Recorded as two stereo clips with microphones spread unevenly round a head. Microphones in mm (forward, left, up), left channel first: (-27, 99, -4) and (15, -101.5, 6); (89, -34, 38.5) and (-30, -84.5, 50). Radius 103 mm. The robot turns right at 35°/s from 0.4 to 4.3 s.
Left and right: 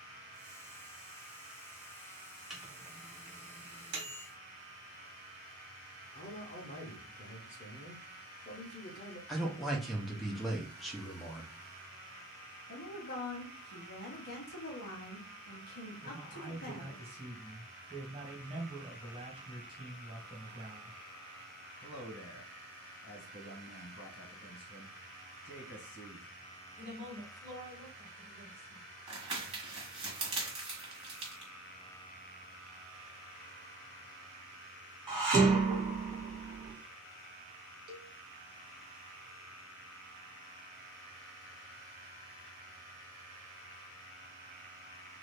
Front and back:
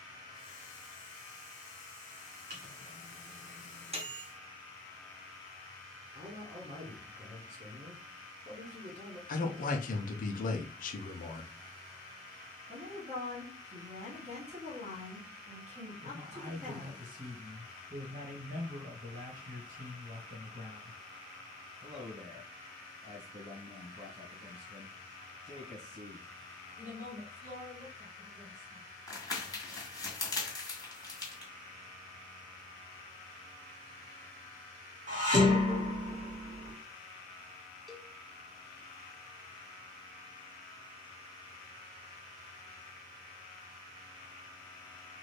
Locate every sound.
2.5 s a microwave: 165° right, 1.1 m; by 4.2 s 105° right, 1.1 m
6.1 s a man speaking: 150° left, 0.9 m
9.3 s a man speaking: 10° left, 0.7 m
12.7 s a woman speaking: 145° left, 1.1 m
16.0 s a man speaking: 145° right, 1.5 m
21.8 s a man speaking: 130° left, 1.2 m
26.8 s a woman speaking: 140° right, 1.5 m
29.1 s crumpling: 35° right, 1.7 m
35.1 s dishes clattering: 145° right, 1.6 m
37.9 s a cowbell: 70° right, 0.7 m